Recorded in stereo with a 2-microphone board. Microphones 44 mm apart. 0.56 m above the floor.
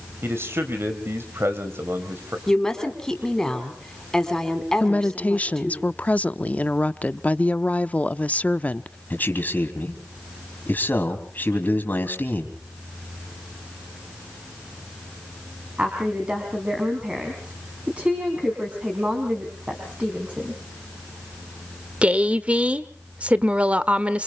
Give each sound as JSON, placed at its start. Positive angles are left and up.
{"t": 0.2, "sound": "a man speaking", "side_deg": -65, "distance_m": 3.5}
{"t": 2.5, "sound": "a woman speaking", "side_deg": 10, "distance_m": 5.0}
{"t": 4.8, "sound": "a woman speaking", "side_deg": 35, "distance_m": 0.7}
{"t": 9.1, "sound": "a man speaking", "side_deg": 45, "distance_m": 4.0}
{"t": 15.8, "sound": "a woman speaking", "side_deg": -30, "distance_m": 4.5}
{"t": 22.0, "sound": "a woman speaking", "side_deg": -30, "distance_m": 1.4}